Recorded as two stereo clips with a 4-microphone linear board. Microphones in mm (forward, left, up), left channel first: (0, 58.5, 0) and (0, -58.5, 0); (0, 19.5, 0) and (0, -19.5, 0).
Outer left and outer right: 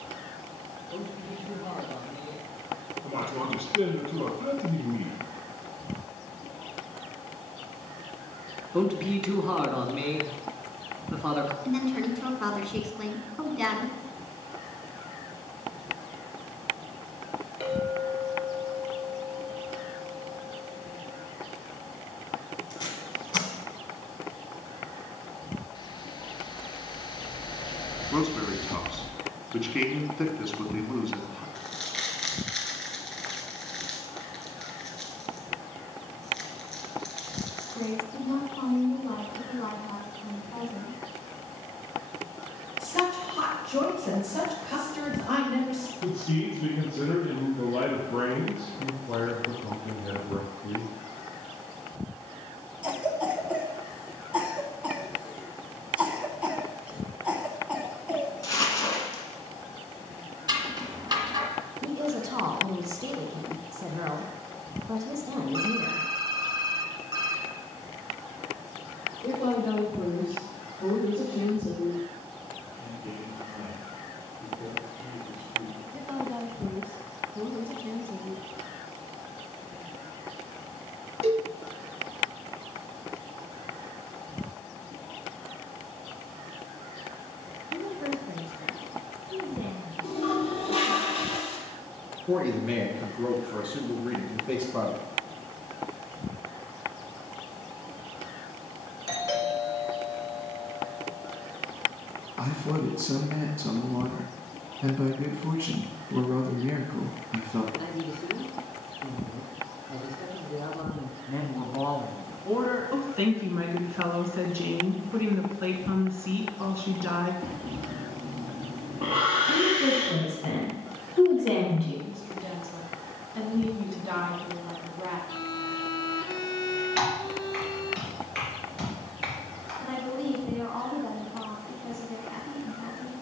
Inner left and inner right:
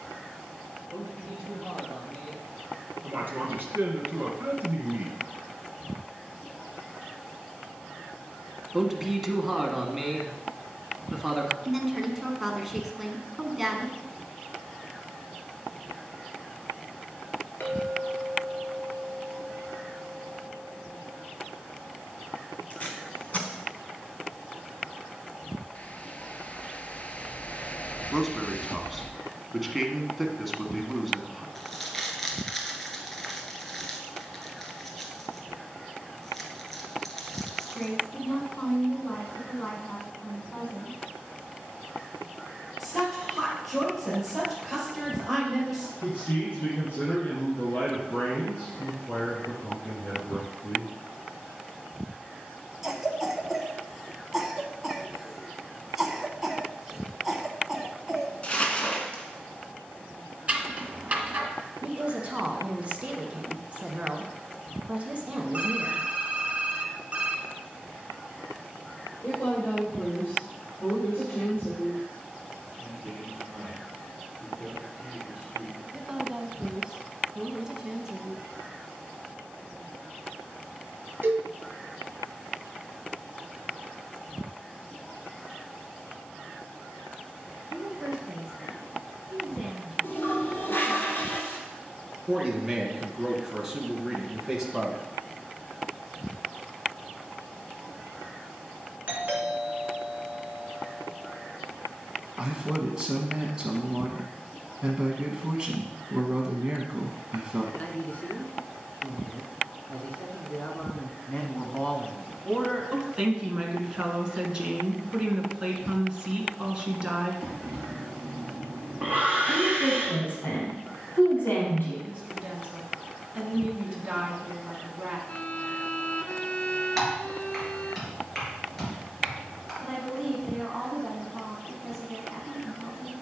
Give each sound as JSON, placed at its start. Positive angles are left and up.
{"t": 0.9, "sound": "a man speaking", "side_deg": 15, "distance_m": 4.0}
{"t": 3.0, "sound": "a man speaking", "side_deg": -60, "distance_m": 1.9}
{"t": 8.7, "sound": "a man speaking", "side_deg": -10, "distance_m": 1.2}
{"t": 11.7, "sound": "a woman speaking", "side_deg": -5, "distance_m": 1.3}
{"t": 17.6, "sound": "a clink", "side_deg": 60, "distance_m": 1.4}
{"t": 22.7, "sound": "tape being pulled", "side_deg": 40, "distance_m": 1.5}
{"t": 25.8, "sound": "a whoosh", "side_deg": 40, "distance_m": 0.6}
{"t": 28.1, "sound": "a man speaking", "side_deg": -5, "distance_m": 1.2}
{"t": 31.6, "sound": "crumpling", "side_deg": 5, "distance_m": 1.3}
{"t": 37.7, "sound": "a woman speaking", "side_deg": 40, "distance_m": 2.0}
{"t": 42.8, "sound": "a woman speaking", "side_deg": 0, "distance_m": 4.0}
{"t": 46.0, "sound": "a man speaking", "side_deg": 60, "distance_m": 4.0}
{"t": 52.8, "sound": "a cough", "side_deg": -10, "distance_m": 1.0}
{"t": 58.4, "sound": "crumpling", "side_deg": 30, "distance_m": 1.3}
{"t": 60.5, "sound": "scissors", "side_deg": -35, "distance_m": 1.6}
{"t": 61.8, "sound": "a woman speaking", "side_deg": -30, "distance_m": 1.5}
{"t": 65.5, "sound": "typing on a keyboard", "side_deg": -35, "distance_m": 0.8}
{"t": 69.2, "sound": "a woman speaking", "side_deg": 45, "distance_m": 4.0}
{"t": 72.6, "sound": "a man speaking", "side_deg": -20, "distance_m": 3.5}
{"t": 75.9, "sound": "a woman speaking", "side_deg": -20, "distance_m": 1.0}
{"t": 81.2, "sound": "a cowbell", "side_deg": -65, "distance_m": 1.4}
{"t": 87.7, "sound": "a woman speaking", "side_deg": -20, "distance_m": 2.5}
{"t": 90.0, "sound": "a toilet flushing", "side_deg": 60, "distance_m": 1.4}
{"t": 92.3, "sound": "a man speaking", "side_deg": -10, "distance_m": 1.8}
{"t": 99.1, "sound": "a doorbell", "side_deg": -35, "distance_m": 2.5}
{"t": 102.4, "sound": "a man speaking", "side_deg": -20, "distance_m": 1.1}
{"t": 107.7, "sound": "a man speaking", "side_deg": 45, "distance_m": 1.5}
{"t": 111.3, "sound": "a man speaking", "side_deg": 25, "distance_m": 1.2}
{"t": 112.9, "sound": "a woman speaking", "side_deg": -20, "distance_m": 1.6}
{"t": 117.4, "sound": "breathing", "side_deg": -45, "distance_m": 2.5}
{"t": 119.5, "sound": "a woman speaking", "side_deg": 55, "distance_m": 4.0}
{"t": 122.0, "sound": "a woman speaking", "side_deg": -25, "distance_m": 1.5}
{"t": 125.3, "sound": "a violin", "side_deg": 40, "distance_m": 0.6}
{"t": 127.0, "sound": "typing on a keyboard", "side_deg": 5, "distance_m": 3.5}
{"t": 129.8, "sound": "a woman speaking", "side_deg": 5, "distance_m": 1.5}